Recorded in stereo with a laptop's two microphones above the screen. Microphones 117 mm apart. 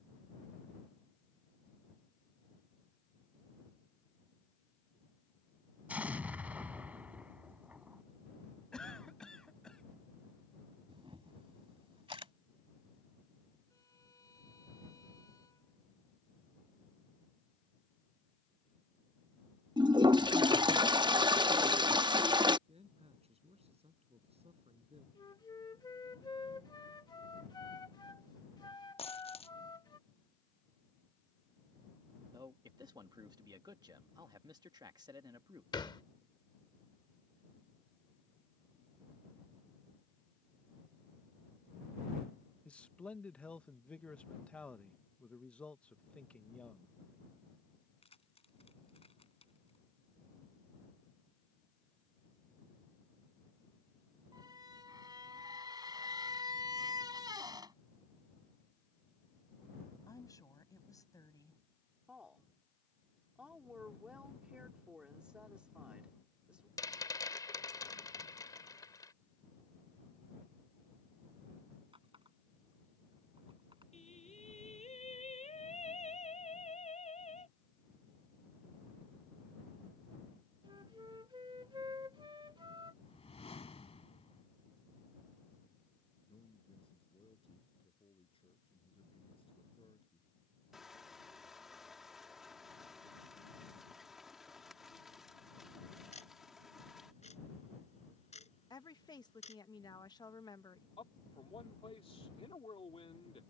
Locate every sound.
5.9 s an explosion: 15° right (ahead or behind)
8.7 s a cough: 5° left (ahead or behind)
10.9 s a camera shutter: 50° right (ahead or behind)
13.7 s a violin: 30° left (ahead or behind)
19.8 s a toilet flushing: 40° right (ahead or behind)
22.7 s a man speaking: 60° right (ahead or behind)
25.1 s a flute: 35° left (ahead or behind)
29.0 s a dropped coin: 55° left (ahead or behind)
32.3 s a man speaking: 35° right (ahead or behind)
35.7 s a thud: 40° left (ahead or behind)
42.6 s a man speaking: 10° left (ahead or behind)
48.0 s keys jangling: 55° left (ahead or behind)
54.3 s a squeak: 35° right (ahead or behind)
60.1 s a woman speaking: 30° left (ahead or behind)
62.1 s a woman speaking: 10° right (ahead or behind)
66.8 s a rattle: 30° left (ahead or behind)
71.9 s a running tap: 50° right (ahead or behind)
73.9 s singing: 70° left (ahead or behind)
80.6 s a flute: 40° right (ahead or behind)
83.0 s a whoosh: 60° left (ahead or behind)
86.3 s a man speaking: 50° left (ahead or behind)
90.7 s crushing: 5° right (ahead or behind)
96.1 s ticking: 75° left (ahead or behind)
98.7 s a woman speaking: 35° left (ahead or behind)
101.0 s a man speaking: 55° left (ahead or behind)